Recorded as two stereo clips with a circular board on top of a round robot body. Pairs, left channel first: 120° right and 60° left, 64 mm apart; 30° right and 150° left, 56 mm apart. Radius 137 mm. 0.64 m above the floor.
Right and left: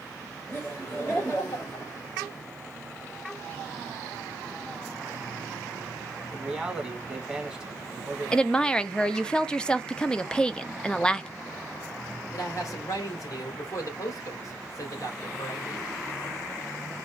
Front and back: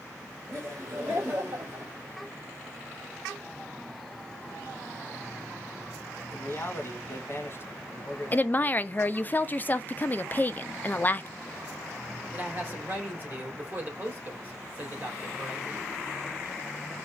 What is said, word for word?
In reality, they vanished. In admiring her, you felt yourself becoming a pagan and a lackey. And I have some writing to do before the post goes, said the doctor.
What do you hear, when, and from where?
0.5 s laughter: 170° right, 2.5 m
6.3 s a man speaking: 15° right, 1.4 m
8.3 s a woman speaking: 55° right, 0.6 m
12.3 s a man speaking: 155° right, 2 m